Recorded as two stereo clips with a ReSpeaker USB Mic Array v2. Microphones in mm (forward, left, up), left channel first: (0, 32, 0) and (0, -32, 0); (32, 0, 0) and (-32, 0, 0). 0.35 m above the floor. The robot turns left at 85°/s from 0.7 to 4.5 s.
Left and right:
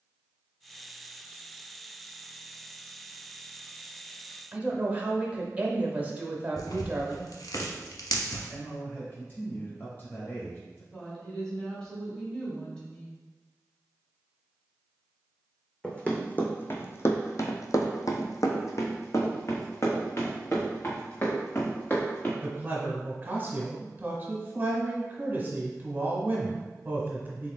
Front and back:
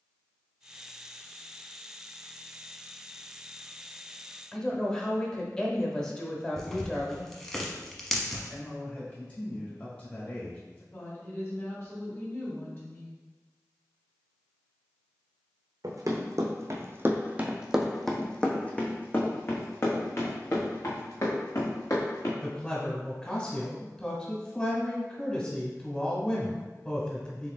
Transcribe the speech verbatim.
I don't know how we could any of us do without you, darling. And how it had continued up to that age. But it is an absolutely new one to me. The clever Boccaccio talks with flattering courtesy to all women, both at the beginning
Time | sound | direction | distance
4.5 | a woman speaking | 60° right | 0.9 m
6.6 | tearing paper | 85° left | 0.9 m
8.5 | a man speaking | 55° left | 1.4 m
10.9 | a woman speaking | 20° left | 1.7 m
15.8 | running footsteps | 165° left | 1.1 m
22.4 | a man speaking | 65° right | 1.0 m